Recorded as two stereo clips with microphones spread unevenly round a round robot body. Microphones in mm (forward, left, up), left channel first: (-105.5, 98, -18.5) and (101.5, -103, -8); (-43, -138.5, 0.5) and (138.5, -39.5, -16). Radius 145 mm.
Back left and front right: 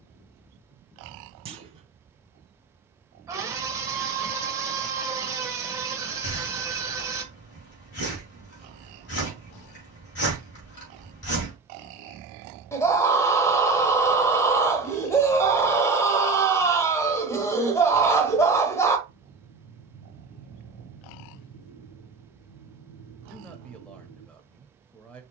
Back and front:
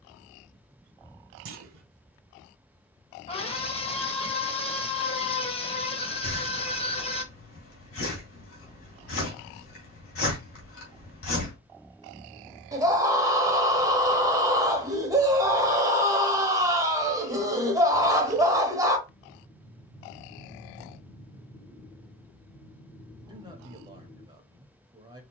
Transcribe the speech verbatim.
Do not be alarmed about me, for I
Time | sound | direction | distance
1.4 | a clunk | 30° left | 1.0 m
3.3 | a scream | 115° right | 1.2 m
6.2 | a whoosh | 175° right | 3 m
12.7 | a scream | 70° left | 1.0 m
19.1 | breathing | 140° left | 2 m
23.3 | a man speaking | 60° left | 1.0 m